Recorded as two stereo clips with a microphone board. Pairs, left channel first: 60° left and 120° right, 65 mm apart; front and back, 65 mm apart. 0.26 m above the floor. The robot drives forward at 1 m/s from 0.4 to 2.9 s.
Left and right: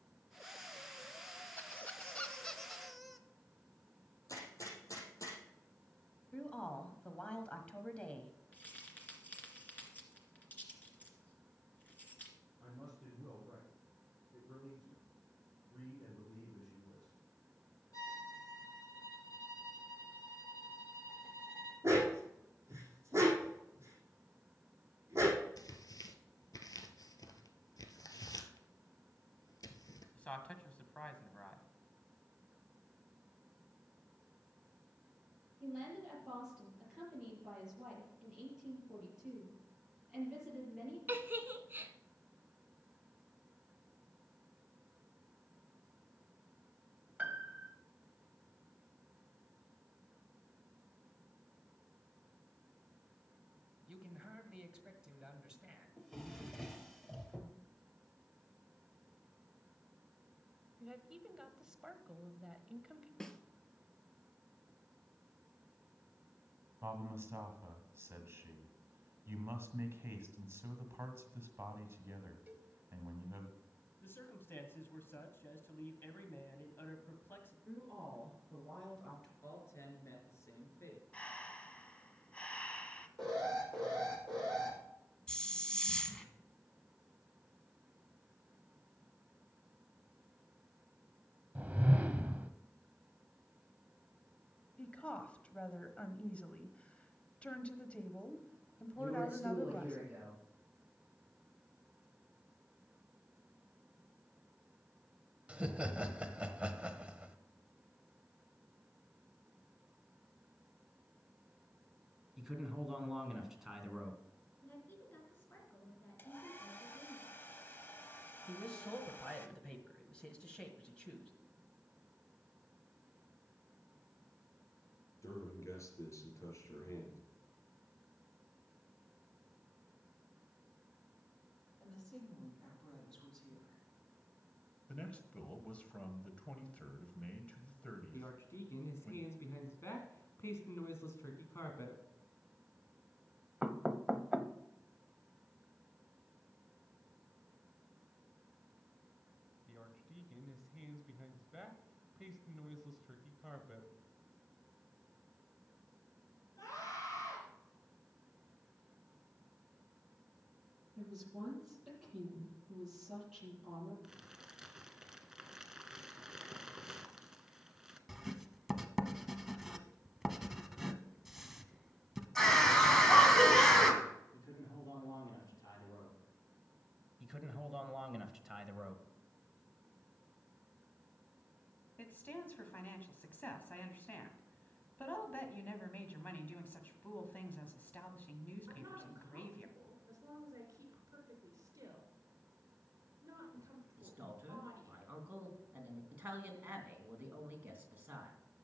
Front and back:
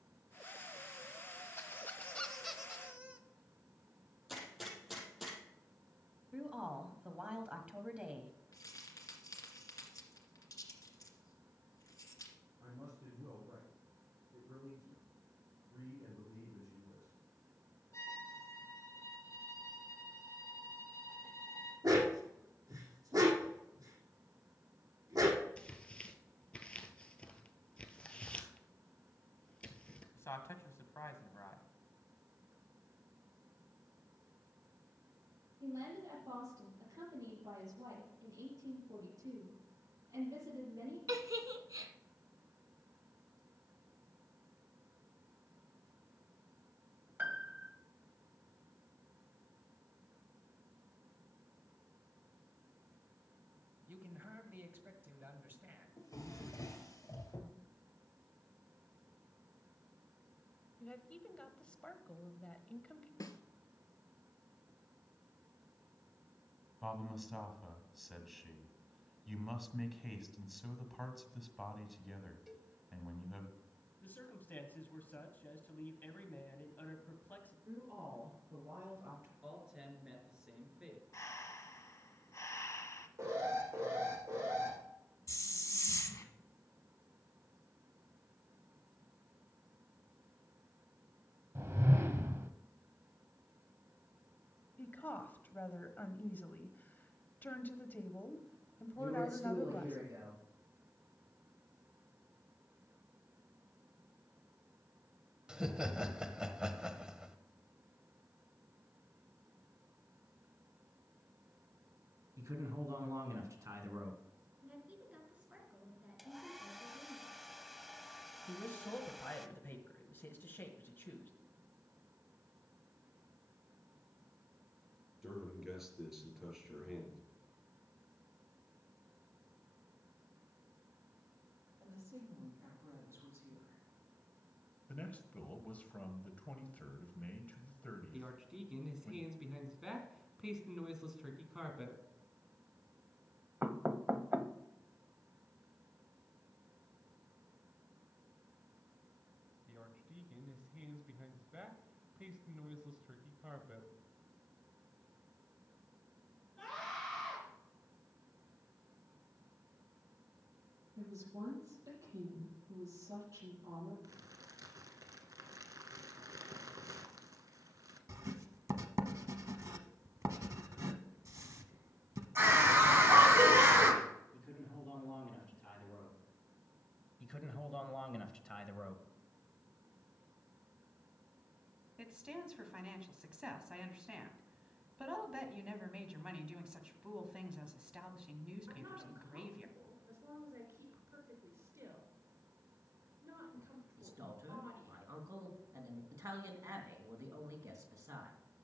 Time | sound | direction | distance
1.6 | a squeak | 15° left | 1.3 m
4.3 | a gunshot | 95° left | 4 m
6.3 | a woman speaking | 120° left | 1.3 m
8.5 | keys jangling | straight ahead | 2 m
12.6 | a man speaking | 140° left | 6.5 m
17.9 | a violin | 35° left | 2.5 m
21.8 | a dog barking | 165° right | 3 m
25.6 | tearing paper | 70° left | 1.1 m
30.1 | a man speaking | straight ahead | 1.4 m
35.6 | a woman speaking | 160° left | 6.5 m
41.1 | a giggle | 175° right | 1.0 m
47.2 | a piano | 170° right | 1.4 m
53.9 | a man speaking | 175° left | 1.7 m
56.0 | a drawer | 20° right | 2.5 m
60.8 | a woman speaking | 50° right | 1.0 m
63.2 | a snare drum | 20° right | 0.9 m
66.8 | a man speaking | 90° right | 1.7 m
72.5 | a cowbell | 95° right | 1.4 m
74.0 | a man speaking | 40° left | 1.7 m
77.7 | a woman speaking | 140° left | 4.5 m
79.4 | a man speaking | 105° left | 4 m
81.1 | breathing | 5° right | 0.9 m
83.2 | an alarm | 145° left | 6.5 m
85.3 | a hiss | 15° right | 1.2 m
91.5 | a whoosh | 175° right | 0.7 m
94.8 | a woman speaking | 10° left | 1.1 m
99.0 | a man speaking | 175° left | 3.5 m
105.5 | laughter | 130° right | 1.0 m
112.4 | a man speaking | 160° left | 2.5 m
114.6 | a woman speaking | 115° left | 4 m
116.2 | a hair dryer | 90° left | 0.9 m
118.5 | a man speaking | 5° right | 1.4 m
125.2 | a man speaking | 95° left | 4.5 m
131.8 | a woman speaking | 140° left | 6.5 m
134.9 | a man speaking | 20° left | 1.6 m
138.1 | a man speaking | 100° left | 2.5 m
143.6 | knocking | 170° left | 0.7 m
149.7 | a man speaking | 160° left | 1.0 m
156.6 | a scream | 80° left | 3 m
161.0 | a woman speaking | 160° left | 7.5 m
164.0 | crumpling | 160° left | 0.8 m
168.1 | writing | 155° left | 0.8 m
172.3 | a scream | 140° left | 2 m
174.3 | a man speaking | 70° left | 6 m
177.2 | a man speaking | 50° right | 1.2 m
182.0 | a woman speaking | 110° left | 1.7 m
188.7 | a woman speaking | 155° right | 3 m
194.0 | a man speaking | 175° right | 3 m